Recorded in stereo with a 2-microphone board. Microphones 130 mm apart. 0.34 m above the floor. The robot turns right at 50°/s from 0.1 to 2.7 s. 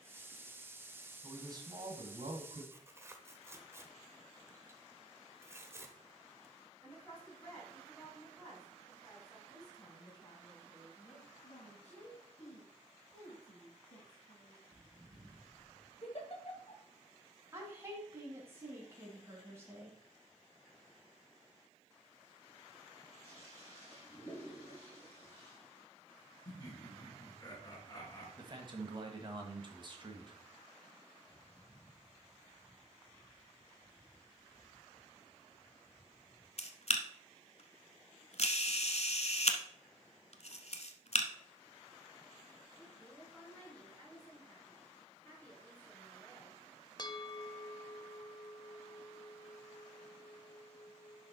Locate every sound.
1.2 s a man speaking: 160° right, 2.0 m; by 2.6 s 90° right, 2.0 m
2.7 s tearing paper: 20° right (ahead or behind), 0.8 m
6.8 s a woman speaking: 10° left (ahead or behind), 3.5 m
9.5 s a woman speaking: 30° left (ahead or behind), 2.5 m
11.4 s a woman speaking: 45° left (ahead or behind), 2.5 m
14.7 s footsteps: 30° right (ahead or behind), 2.0 m; by 15.9 s 5° right (ahead or behind), 1.9 m
16.0 s a giggle: 50° left (ahead or behind), 1.9 m
17.5 s a woman speaking: 20° right (ahead or behind), 3 m
23.2 s a toilet flushing: 20° left (ahead or behind), 4 m
26.4 s laughter: 30° left (ahead or behind), 3 m
28.4 s a man speaking: 40° right (ahead or behind), 1.6 m
31.3 s footsteps: 5° right (ahead or behind), 5 m; by 36.5 s 30° left (ahead or behind), 4 m
36.6 s a camera shutter: 55° left (ahead or behind), 0.8 m
42.8 s a woman speaking: 10° left (ahead or behind), 3.5 m
47.0 s a bell: 35° left (ahead or behind), 0.6 m